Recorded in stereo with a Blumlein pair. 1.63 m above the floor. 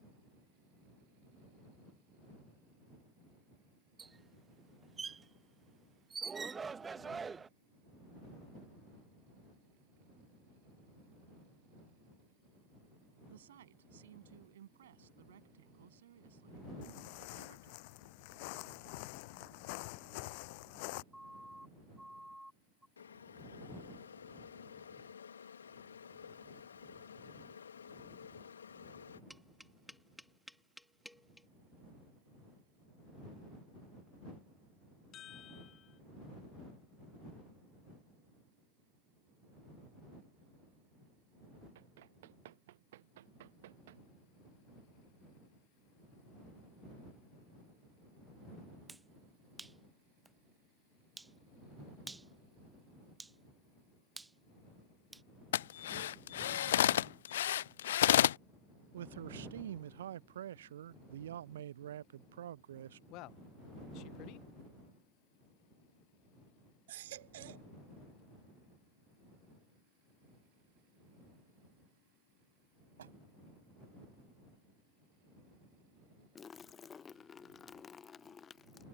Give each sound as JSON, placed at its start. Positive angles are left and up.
{"t": 4.0, "sound": "a squeak", "azimuth_deg": -15}
{"t": 6.2, "sound": "a shout", "azimuth_deg": -15}
{"t": 13.3, "sound": "a woman speaking", "azimuth_deg": -60}
{"t": 16.8, "sound": "footsteps", "azimuth_deg": 45}
{"t": 21.1, "sound": "a siren", "azimuth_deg": 0}
{"t": 23.0, "sound": "boiling", "azimuth_deg": 70}
{"t": 29.3, "sound": "tapping", "azimuth_deg": 0}
{"t": 35.1, "sound": "a chime", "azimuth_deg": 30}
{"t": 41.8, "sound": "running footsteps", "azimuth_deg": -55}
{"t": 48.9, "sound": "a finger snap", "azimuth_deg": -5}
{"t": 55.5, "sound": "a drill", "azimuth_deg": 60}
{"t": 58.9, "sound": "a man speaking", "azimuth_deg": -60}
{"t": 63.1, "sound": "a man speaking", "azimuth_deg": 40}
{"t": 66.9, "sound": "a baby crying", "azimuth_deg": -55}
{"t": 73.0, "sound": "a door slam", "azimuth_deg": -65}
{"t": 76.3, "sound": "a splash", "azimuth_deg": 20}